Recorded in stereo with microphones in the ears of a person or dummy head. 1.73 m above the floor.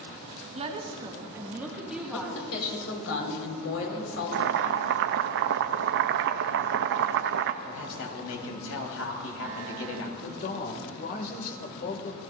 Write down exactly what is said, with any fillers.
Let us go and look at the arrival. Cook the fish until done in boiling salt water. Perhaps that will make him tell how he happened to get it out. But Dawn, why is this a public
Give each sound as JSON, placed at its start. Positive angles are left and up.
{"t": 0.5, "sound": "a woman speaking", "side_deg": -40, "distance_m": 1.2}
{"t": 2.1, "sound": "a woman speaking", "side_deg": 75, "distance_m": 5.0}
{"t": 4.3, "sound": "boiling", "side_deg": -70, "distance_m": 0.7}
{"t": 7.6, "sound": "a man speaking", "side_deg": 80, "distance_m": 4.5}
{"t": 10.2, "sound": "a man speaking", "side_deg": 55, "distance_m": 2.5}